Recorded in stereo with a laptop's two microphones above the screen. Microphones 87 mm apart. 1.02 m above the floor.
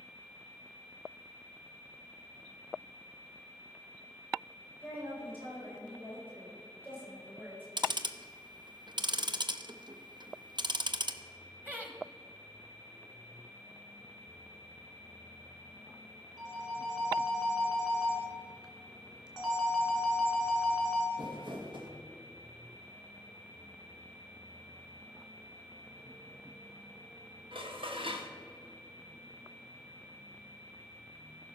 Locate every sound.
4.8 s a woman speaking: 25° right (ahead or behind), 4.5 m
7.8 s ticking: 55° right (ahead or behind), 0.6 m
11.7 s laughter: 20° right (ahead or behind), 2.5 m
16.4 s a phone ringing: 10° right (ahead or behind), 2 m
21.2 s crumpling: 65° right (ahead or behind), 1.8 m
27.5 s dishes clattering: 75° right (ahead or behind), 1.3 m